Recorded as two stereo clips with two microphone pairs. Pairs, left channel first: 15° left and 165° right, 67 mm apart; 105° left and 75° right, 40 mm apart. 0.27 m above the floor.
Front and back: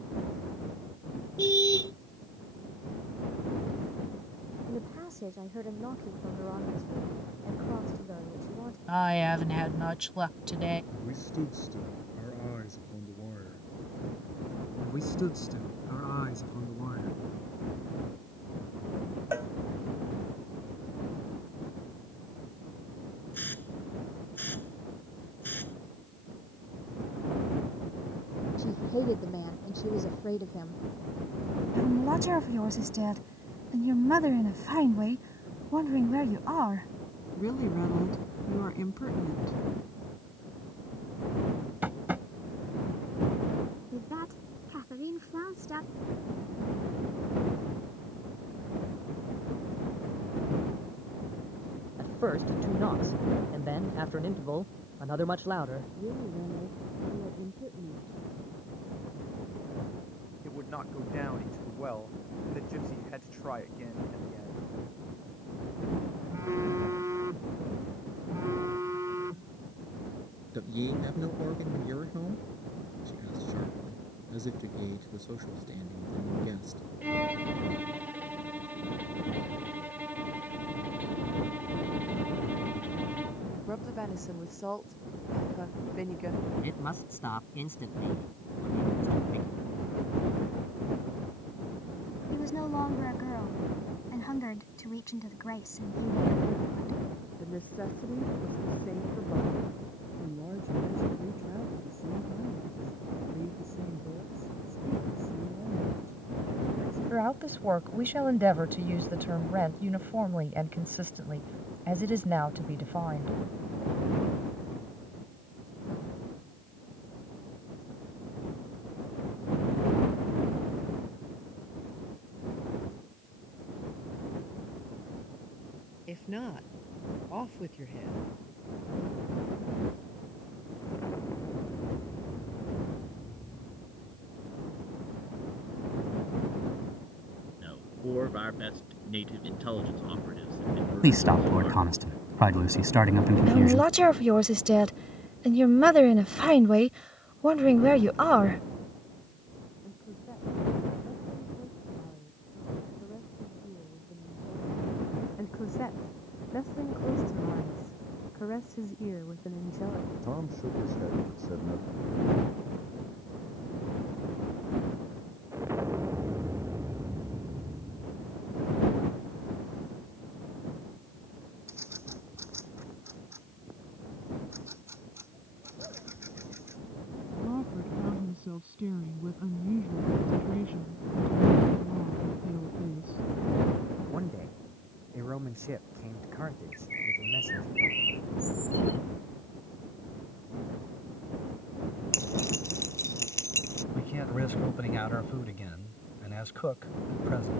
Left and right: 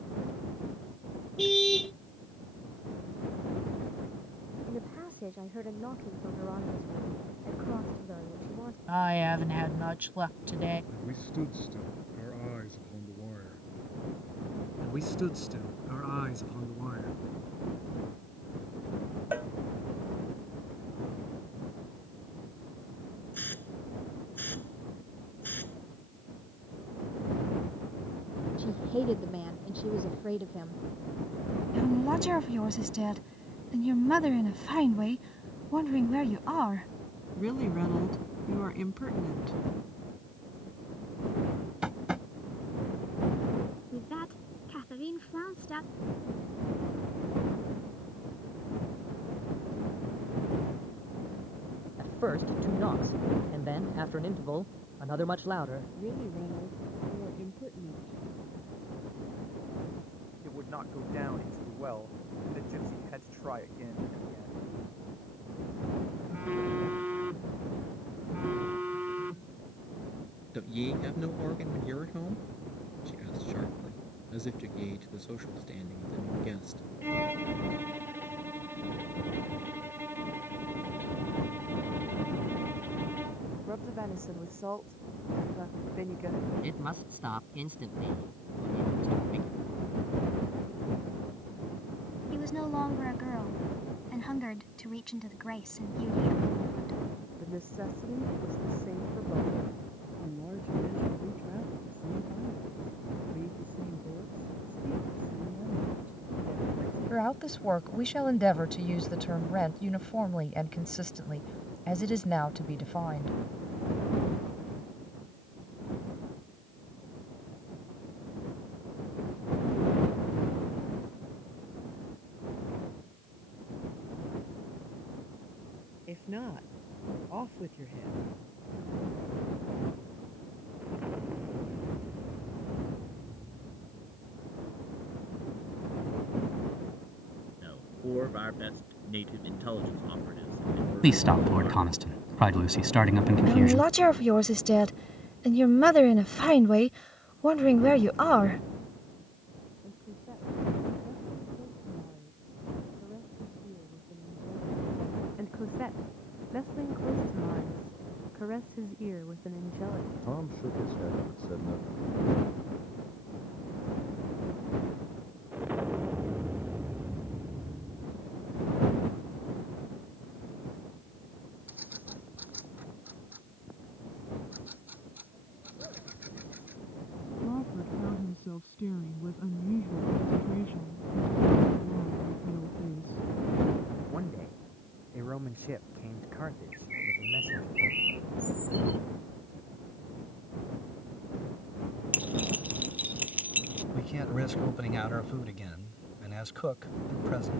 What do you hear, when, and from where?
1.4 s a car horn: 20° left
4.7 s a woman speaking: 125° right
8.9 s a woman speaking: 90° right
10.9 s a man speaking: 50° left
14.8 s a man speaking: 10° left
19.3 s a cowbell: 110° right
23.3 s a hiss: 75° left
28.6 s a woman speaking: 20° right
31.7 s a woman speaking: 145° right
37.4 s a woman speaking: 25° left
41.8 s tapping: 125° right
43.9 s a woman speaking: 160° left
52.0 s a man speaking: 110° right
56.0 s a woman speaking: 170° right
60.4 s a man speaking: 60° right
66.3 s a phone buzzing: 120° right
70.5 s a man speaking: 155° right
77.0 s a violin: 100° right
83.7 s a woman speaking: 75° right
86.6 s a man speaking: 35° right
92.3 s a woman speaking: 30° left
97.4 s a woman speaking: 50° right
100.2 s a woman speaking: 120° right
107.1 s a woman speaking: 165° left
126.1 s a woman speaking: 70° right
130.8 s an explosion: 30° right
137.6 s a man speaking: 95° right
141.0 s a man speaking: 145° right
143.5 s a woman speaking: 155° left
149.8 s a woman speaking: 45° right
155.4 s a woman speaking: 25° right
160.2 s a man speaking: 160° left
165.5 s an explosion: 115° right
171.7 s a bird: 115° right
177.4 s a woman speaking: 135° left
184.1 s a man speaking: 115° right
186.7 s a bird: 40° right
192.1 s keys jangling: 30° right
193.9 s a man speaking: straight ahead